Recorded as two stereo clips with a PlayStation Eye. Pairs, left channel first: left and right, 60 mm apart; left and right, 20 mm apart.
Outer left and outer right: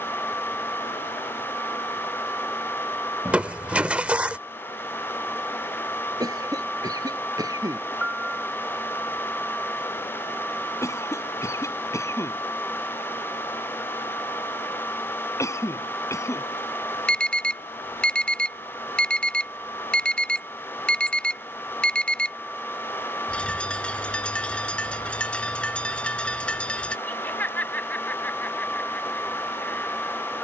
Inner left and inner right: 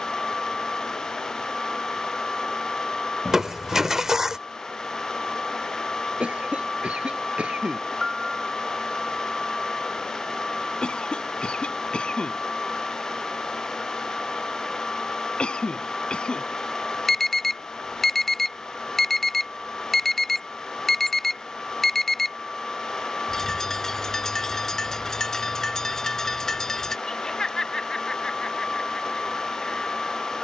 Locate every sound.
3.2 s crushing: 20° right (ahead or behind)
6.2 s a cough: 85° right
8.0 s a piano: 20° right (ahead or behind)
10.8 s a cough: 55° left (ahead or behind)
17.1 s an alarm: 15° left (ahead or behind)
23.3 s a bird: 20° left (ahead or behind)
27.1 s laughter: 30° left (ahead or behind)